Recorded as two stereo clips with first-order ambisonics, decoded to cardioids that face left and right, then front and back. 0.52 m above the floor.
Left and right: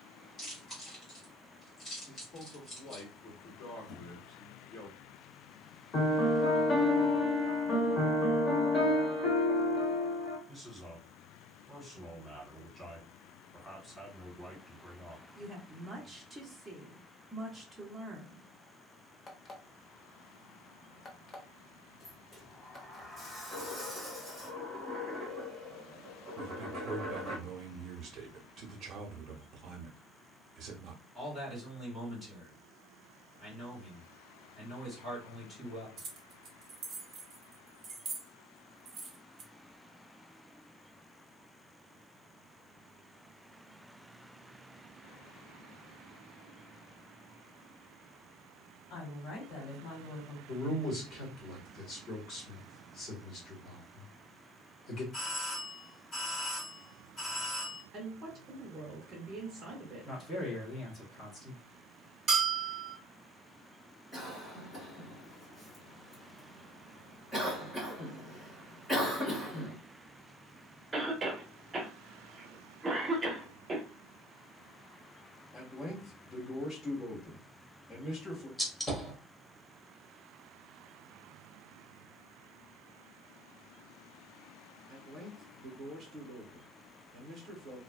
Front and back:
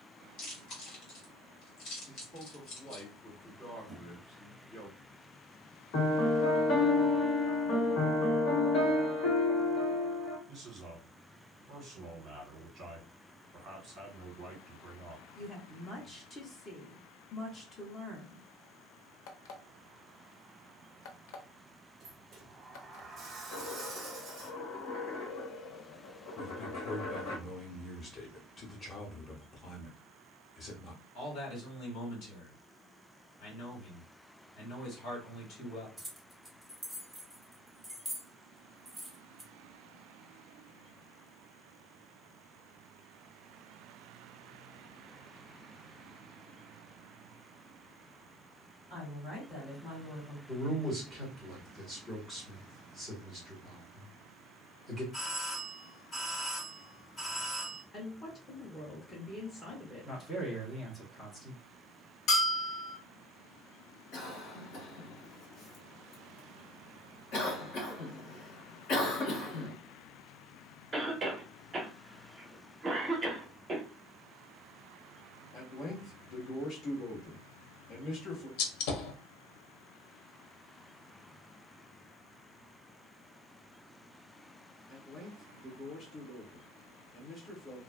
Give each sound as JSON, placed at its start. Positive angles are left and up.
{"t": 0.4, "sound": "chewing", "azimuth_deg": 20, "distance_m": 1.3}
{"t": 2.1, "sound": "a man speaking", "azimuth_deg": 50, "distance_m": 1.5}
{"t": 3.9, "sound": "a squeak", "azimuth_deg": 70, "distance_m": 1.6}
{"t": 5.9, "sound": "a piano", "azimuth_deg": 30, "distance_m": 1.3}
{"t": 10.5, "sound": "a man speaking", "azimuth_deg": 165, "distance_m": 1.3}
{"t": 15.3, "sound": "a woman speaking", "azimuth_deg": -20, "distance_m": 0.8}
{"t": 19.3, "sound": "an alarm clock", "azimuth_deg": 20, "distance_m": 0.5}
{"t": 22.0, "sound": "a sliding door", "azimuth_deg": 150, "distance_m": 0.8}
{"t": 23.5, "sound": "a dropped coin", "azimuth_deg": -5, "distance_m": 1.1}
{"t": 26.4, "sound": "a man speaking", "azimuth_deg": -65, "distance_m": 0.9}
{"t": 31.1, "sound": "a man speaking", "azimuth_deg": 5, "distance_m": 1.6}
{"t": 36.0, "sound": "keys jangling", "azimuth_deg": -95, "distance_m": 0.7}
{"t": 48.9, "sound": "a woman speaking", "azimuth_deg": 70, "distance_m": 1.8}
{"t": 50.5, "sound": "a man speaking", "azimuth_deg": 75, "distance_m": 1.3}
{"t": 55.1, "sound": "a doorbell", "azimuth_deg": 50, "distance_m": 2.0}
{"t": 57.9, "sound": "a woman speaking", "azimuth_deg": -55, "distance_m": 0.9}
{"t": 60.0, "sound": "a man speaking", "azimuth_deg": 55, "distance_m": 0.9}
{"t": 62.3, "sound": "a bell", "azimuth_deg": -45, "distance_m": 0.7}
{"t": 64.1, "sound": "a cough", "azimuth_deg": 10, "distance_m": 1.9}
{"t": 70.9, "sound": "a cough", "azimuth_deg": -140, "distance_m": 0.7}
{"t": 75.5, "sound": "a man speaking", "azimuth_deg": 30, "distance_m": 1.2}
{"t": 78.6, "sound": "a gunshot", "azimuth_deg": 0, "distance_m": 0.6}
{"t": 84.9, "sound": "a man speaking", "azimuth_deg": -35, "distance_m": 1.3}